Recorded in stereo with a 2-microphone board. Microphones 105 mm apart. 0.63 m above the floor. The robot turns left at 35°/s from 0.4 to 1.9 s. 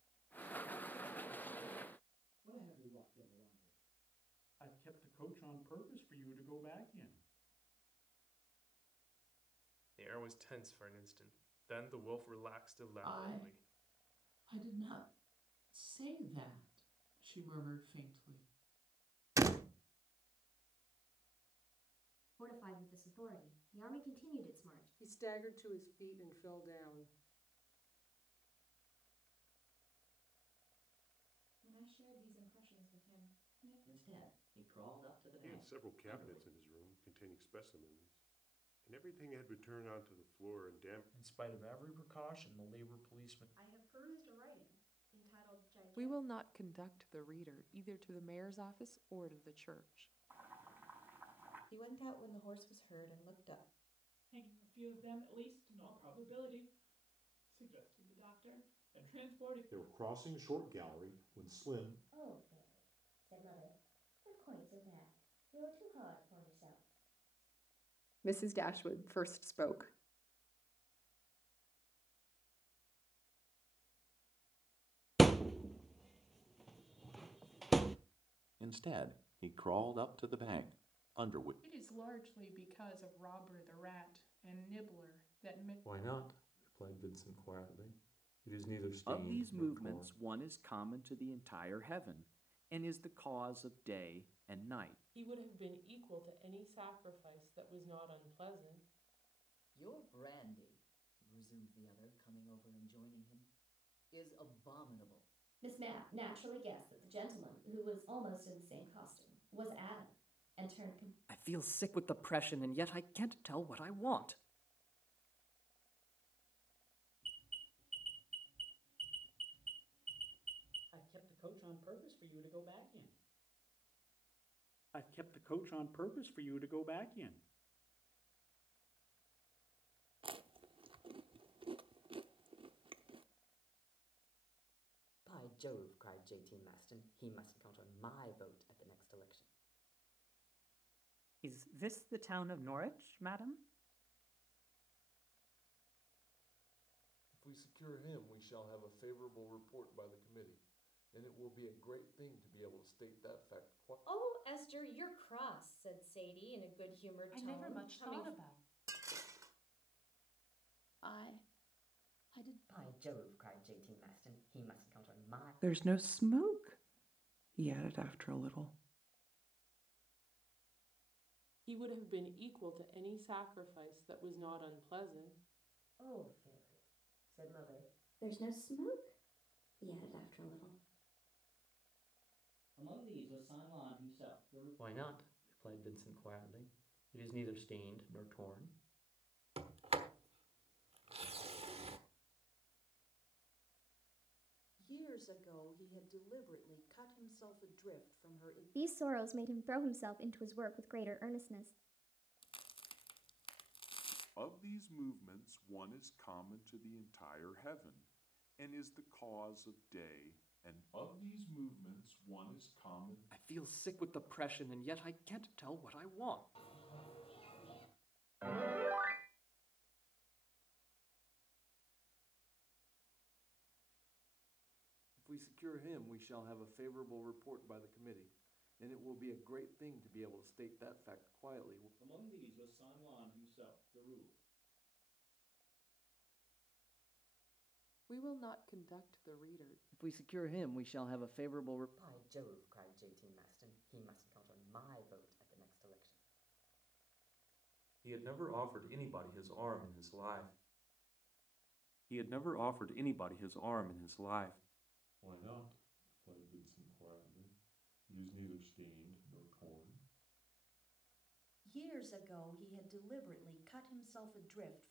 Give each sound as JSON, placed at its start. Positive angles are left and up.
{"t": 2.4, "sound": "a man speaking", "side_deg": -80, "distance_m": 7.0}
{"t": 4.6, "sound": "a man speaking", "side_deg": 20, "distance_m": 4.0}
{"t": 10.0, "sound": "a man speaking", "side_deg": -5, "distance_m": 2.0}
{"t": 13.0, "sound": "a woman speaking", "side_deg": -55, "distance_m": 4.5}
{"t": 19.4, "sound": "a door slam", "side_deg": -30, "distance_m": 1.1}
{"t": 22.4, "sound": "a woman speaking", "side_deg": 15, "distance_m": 6.5}
{"t": 25.0, "sound": "a woman speaking", "side_deg": 30, "distance_m": 2.0}
{"t": 31.6, "sound": "a woman speaking", "side_deg": -60, "distance_m": 8.5}
{"t": 33.9, "sound": "a man speaking", "side_deg": -55, "distance_m": 7.5}
{"t": 35.4, "sound": "a man speaking", "side_deg": 0, "distance_m": 1.3}
{"t": 41.1, "sound": "a man speaking", "side_deg": 5, "distance_m": 3.0}
{"t": 43.6, "sound": "a woman speaking", "side_deg": -40, "distance_m": 7.5}
{"t": 46.0, "sound": "a woman speaking", "side_deg": 5, "distance_m": 0.6}
{"t": 50.3, "sound": "boiling", "side_deg": -15, "distance_m": 6.5}
{"t": 51.7, "sound": "a woman speaking", "side_deg": 60, "distance_m": 2.0}
{"t": 54.3, "sound": "a woman speaking", "side_deg": -80, "distance_m": 9.5}
{"t": 59.7, "sound": "a man speaking", "side_deg": -40, "distance_m": 1.9}
{"t": 62.1, "sound": "a woman speaking", "side_deg": -75, "distance_m": 4.5}
{"t": 68.2, "sound": "a woman speaking", "side_deg": 25, "distance_m": 1.1}
{"t": 75.2, "sound": "a thud", "side_deg": 0, "distance_m": 0.6}
{"t": 78.6, "sound": "a man speaking", "side_deg": -55, "distance_m": 0.9}
{"t": 81.6, "sound": "a woman speaking", "side_deg": 5, "distance_m": 4.0}
{"t": 85.8, "sound": "a man speaking", "side_deg": 35, "distance_m": 2.0}
{"t": 89.1, "sound": "a man speaking", "side_deg": -20, "distance_m": 0.6}
{"t": 95.2, "sound": "a woman speaking", "side_deg": -75, "distance_m": 2.5}
{"t": 99.8, "sound": "a man speaking", "side_deg": 40, "distance_m": 3.0}
{"t": 105.6, "sound": "a woman speaking", "side_deg": -75, "distance_m": 3.5}
{"t": 111.3, "sound": "a man speaking", "side_deg": 20, "distance_m": 0.6}
{"t": 117.2, "sound": "an alarm", "side_deg": -80, "distance_m": 9.5}
{"t": 120.9, "sound": "a man speaking", "side_deg": -45, "distance_m": 3.0}
{"t": 124.9, "sound": "a man speaking", "side_deg": 20, "distance_m": 1.3}
{"t": 130.2, "sound": "chewing", "side_deg": -55, "distance_m": 0.6}
{"t": 135.3, "sound": "a man speaking", "side_deg": 50, "distance_m": 2.0}
{"t": 141.4, "sound": "a man speaking", "side_deg": -25, "distance_m": 0.7}
{"t": 147.3, "sound": "a man speaking", "side_deg": 45, "distance_m": 2.5}
{"t": 154.1, "sound": "a woman speaking", "side_deg": 70, "distance_m": 2.5}
{"t": 157.3, "sound": "a woman speaking", "side_deg": 10, "distance_m": 3.5}
{"t": 158.9, "sound": "dishes clattering", "side_deg": -30, "distance_m": 1.3}
{"t": 161.0, "sound": "a woman speaking", "side_deg": 55, "distance_m": 1.1}
{"t": 162.7, "sound": "a man speaking", "side_deg": -10, "distance_m": 3.0}
{"t": 165.6, "sound": "a woman speaking", "side_deg": -15, "distance_m": 0.6}
{"t": 171.7, "sound": "a woman speaking", "side_deg": -60, "distance_m": 1.3}
{"t": 176.0, "sound": "a woman speaking", "side_deg": -25, "distance_m": 4.5}
{"t": 178.2, "sound": "a woman speaking", "side_deg": 40, "distance_m": 2.5}
{"t": 182.8, "sound": "a man speaking", "side_deg": -80, "distance_m": 5.0}
{"t": 184.8, "sound": "a man speaking", "side_deg": 10, "distance_m": 2.5}
{"t": 189.6, "sound": "a sliding door", "side_deg": -70, "distance_m": 1.3}
{"t": 194.8, "sound": "a woman speaking", "side_deg": 40, "distance_m": 2.5}
{"t": 198.8, "sound": "a woman speaking", "side_deg": -20, "distance_m": 0.8}
{"t": 202.4, "sound": "a crack", "side_deg": 55, "distance_m": 1.1}
{"t": 204.4, "sound": "a man speaking", "side_deg": 30, "distance_m": 1.0}
{"t": 210.9, "sound": "a man speaking", "side_deg": 60, "distance_m": 4.0}
{"t": 213.3, "sound": "a man speaking", "side_deg": 15, "distance_m": 1.1}
{"t": 216.6, "sound": "a bell", "side_deg": 70, "distance_m": 3.5}
{"t": 218.4, "sound": "a piano", "side_deg": -15, "distance_m": 1.3}
{"t": 225.2, "sound": "a man speaking", "side_deg": -25, "distance_m": 1.5}
{"t": 232.0, "sound": "a man speaking", "side_deg": -85, "distance_m": 9.5}
{"t": 238.1, "sound": "a woman speaking", "side_deg": 40, "distance_m": 0.9}
{"t": 239.9, "sound": "a man speaking", "side_deg": 10, "distance_m": 0.5}
{"t": 242.0, "sound": "a man speaking", "side_deg": -40, "distance_m": 3.0}
{"t": 248.0, "sound": "a man speaking", "side_deg": -30, "distance_m": 3.0}
{"t": 252.1, "sound": "a man speaking", "side_deg": 20, "distance_m": 0.8}
{"t": 255.2, "sound": "a man speaking", "side_deg": -70, "distance_m": 3.5}
{"t": 261.6, "sound": "a woman speaking", "side_deg": 5, "distance_m": 4.5}